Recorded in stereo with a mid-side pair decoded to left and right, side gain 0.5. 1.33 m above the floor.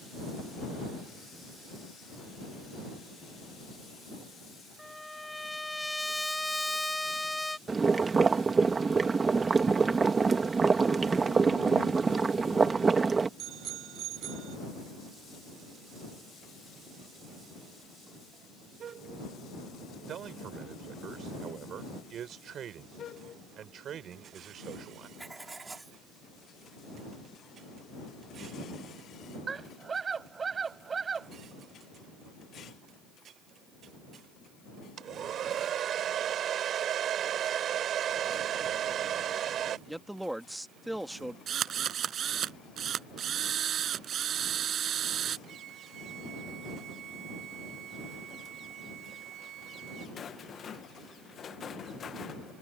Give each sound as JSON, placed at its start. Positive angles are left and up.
{"t": 4.8, "sound": "a trumpet", "azimuth_deg": 5}
{"t": 7.7, "sound": "boiling", "azimuth_deg": -30}
{"t": 13.4, "sound": "a bicycle bell", "azimuth_deg": -65}
{"t": 20.1, "sound": "a man speaking", "azimuth_deg": -55}
{"t": 25.2, "sound": "writing", "azimuth_deg": -25}
{"t": 29.5, "sound": "a scream", "azimuth_deg": -35}
{"t": 35.0, "sound": "a hair dryer", "azimuth_deg": -60}
{"t": 39.9, "sound": "a man speaking", "azimuth_deg": -10}
{"t": 41.5, "sound": "a drill", "azimuth_deg": -55}
{"t": 45.5, "sound": "a violin", "azimuth_deg": -65}
{"t": 50.2, "sound": "a rattle", "azimuth_deg": 45}